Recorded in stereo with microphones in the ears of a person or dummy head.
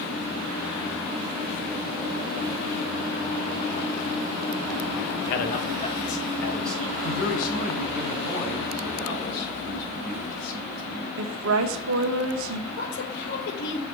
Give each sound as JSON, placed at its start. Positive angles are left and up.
{"t": 5.2, "sound": "a man speaking", "side_deg": 65, "distance_m": 1.1}
{"t": 7.0, "sound": "a man speaking", "side_deg": 50, "distance_m": 3.5}
{"t": 11.2, "sound": "a woman speaking", "side_deg": -65, "distance_m": 0.8}
{"t": 12.7, "sound": "a woman speaking", "side_deg": 60, "distance_m": 3.5}